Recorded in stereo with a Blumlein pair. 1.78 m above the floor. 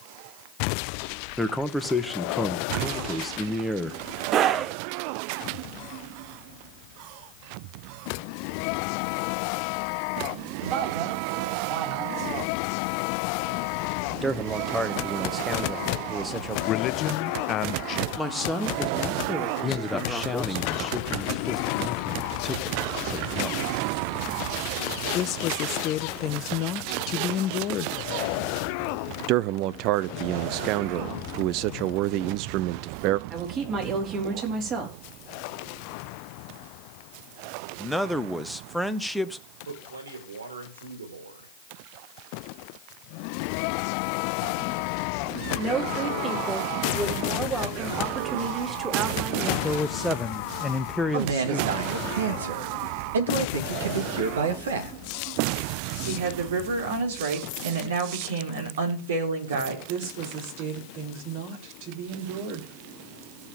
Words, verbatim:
Their conversation hung comatose in the air. Durham won't target you and scoundrel. He is such a religion and my son is a He ended up shouting and shaking his fist. This was the state of things not to be endured. Durham looked hard at the young scoundrel, who is such a worthy instrument of bear. I will keep my ill humor to myself. Another was friendships. No three people with more welcome opportunities to outline them. There were seven, an imperial. A man is dying of cancer, and do I think it can be cured by a fat? He had the river on his right, and it now became an unfailing guide. This was a state of things not to be endured.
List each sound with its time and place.
1.4 s a man speaking: straight ahead, 1.5 m
4.3 s a scream: 30° right, 1.0 m
10.6 s a man speaking: 40° right, 9 m
14.2 s a man speaking: 10° right, 1.4 m
16.7 s a man speaking: 30° left, 0.6 m
18.2 s a woman speaking: 5° left, 2 m
19.6 s a man speaking: 10° left, 1.2 m
25.1 s a woman speaking: 35° left, 0.6 m
29.3 s a man speaking: 40° right, 0.6 m
33.3 s a woman speaking: 35° right, 4 m
37.8 s a man speaking: straight ahead, 0.9 m
39.6 s a man speaking: 65° right, 5 m
45.6 s a woman speaking: 15° right, 3.5 m
49.6 s a man speaking: 5° left, 0.8 m
51.1 s a man speaking: 65° right, 2.5 m
56.0 s a woman speaking: 60° right, 4 m
59.9 s a woman speaking: 45° right, 4 m